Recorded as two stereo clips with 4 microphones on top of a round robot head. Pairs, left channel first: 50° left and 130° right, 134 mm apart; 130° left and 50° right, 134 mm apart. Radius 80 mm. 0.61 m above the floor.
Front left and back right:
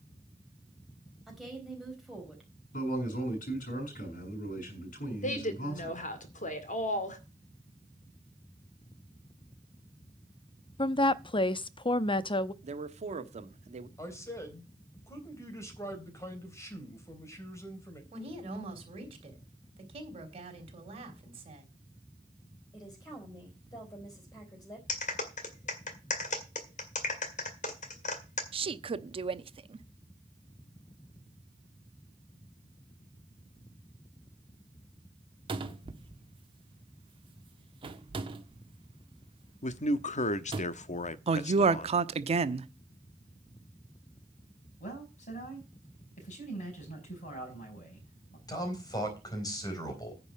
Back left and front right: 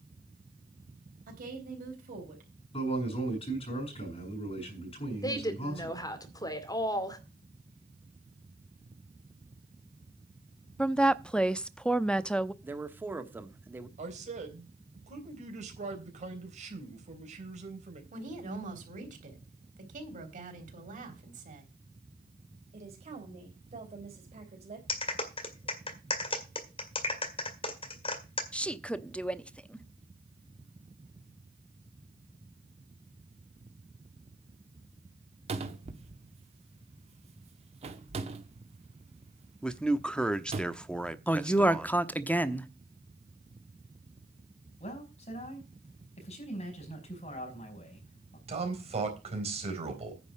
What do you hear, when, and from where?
1.3 s a woman speaking: 40° right, 4 m
2.7 s a man speaking: 75° left, 6 m
5.2 s a woman speaking: 65° left, 2 m
10.8 s a woman speaking: 50° left, 0.7 m
12.6 s a man speaking: 125° right, 1.4 m
14.0 s a man speaking: 15° right, 3.5 m
18.1 s a woman speaking: 80° right, 3.5 m
22.7 s a woman speaking: 15° right, 4 m
24.9 s a clap: 80° left, 2 m
28.5 s a woman speaking: 155° right, 0.8 m
35.5 s a cupboard door: 85° right, 1.4 m
39.6 s a man speaking: 45° left, 0.9 m
41.3 s a man speaking: 155° right, 1.0 m
44.8 s a man speaking: 85° left, 5 m
48.5 s a man speaking: 10° right, 4 m